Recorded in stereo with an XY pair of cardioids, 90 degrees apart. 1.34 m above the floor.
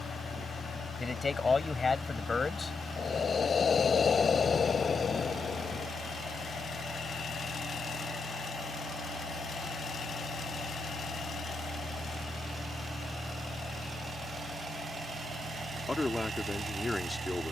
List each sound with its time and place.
1.0 s a man speaking: 25° left
3.0 s breathing: 40° left
15.9 s a man speaking: 10° left